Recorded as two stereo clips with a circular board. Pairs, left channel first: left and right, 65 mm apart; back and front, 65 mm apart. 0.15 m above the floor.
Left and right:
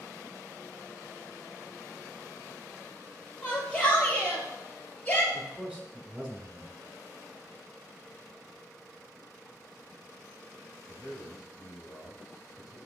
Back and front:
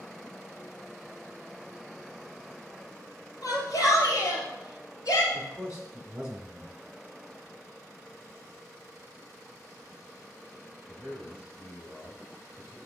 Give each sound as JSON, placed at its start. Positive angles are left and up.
{"t": 3.4, "sound": "a shout", "azimuth_deg": 165, "distance_m": 3.5}
{"t": 5.3, "sound": "a man speaking", "azimuth_deg": -60, "distance_m": 1.5}
{"t": 10.9, "sound": "a man speaking", "azimuth_deg": 125, "distance_m": 3.5}